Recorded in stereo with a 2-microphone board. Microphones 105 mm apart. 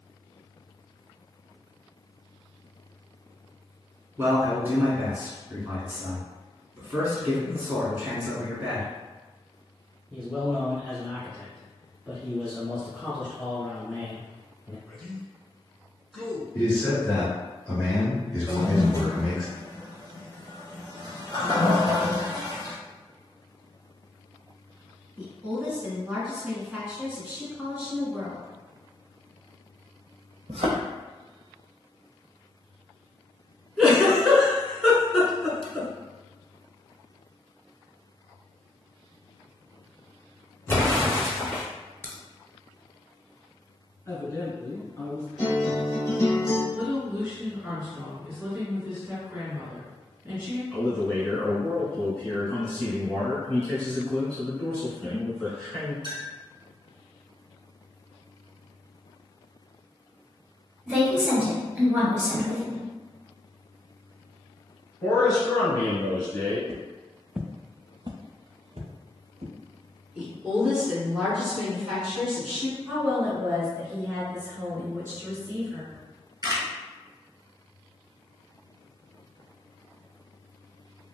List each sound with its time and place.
4.2 s a man speaking: 20° right (ahead or behind), 1.3 m
10.1 s a man speaking: 5° right (ahead or behind), 1.3 m
14.9 s a man speaking: centre (ahead or behind), 1.1 m
16.6 s a man speaking: 10° left (ahead or behind), 1.6 m
18.5 s a toilet flushing: 30° left (ahead or behind), 1.2 m
25.2 s a woman speaking: 15° right (ahead or behind), 1.1 m
30.5 s a thud: 65° right (ahead or behind), 0.7 m
33.8 s a giggle: 5° right (ahead or behind), 0.7 m
40.7 s an explosion: 20° left (ahead or behind), 1.8 m
42.0 s a crack: 20° left (ahead or behind), 0.6 m
44.1 s a man speaking: 30° left (ahead or behind), 1.4 m
45.4 s a guitar: 25° left (ahead or behind), 2.0 m
46.8 s a woman speaking: 15° right (ahead or behind), 1.9 m
50.7 s a man speaking: 10° left (ahead or behind), 1.3 m
56.0 s a clink: 50° right (ahead or behind), 1.7 m
60.9 s a woman speaking: 15° right (ahead or behind), 1.6 m
65.0 s a man speaking: 15° left (ahead or behind), 1.1 m
66.7 s footsteps: 20° left (ahead or behind), 0.8 m; by 69.5 s 85° right, 1.2 m
70.2 s a woman speaking: 10° right (ahead or behind), 1.6 m
72.9 s a woman speaking: 25° right (ahead or behind), 1.6 m
75.9 s a camera shutter: 40° right (ahead or behind), 0.7 m